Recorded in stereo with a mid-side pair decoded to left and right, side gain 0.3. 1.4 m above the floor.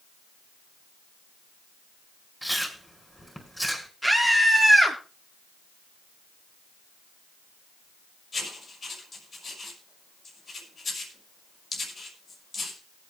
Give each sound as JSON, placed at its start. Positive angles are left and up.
{"t": 2.4, "sound": "chewing", "azimuth_deg": 5, "distance_m": 5.0}
{"t": 4.0, "sound": "a scream", "azimuth_deg": 0, "distance_m": 3.5}
{"t": 8.3, "sound": "writing", "azimuth_deg": 50, "distance_m": 5.5}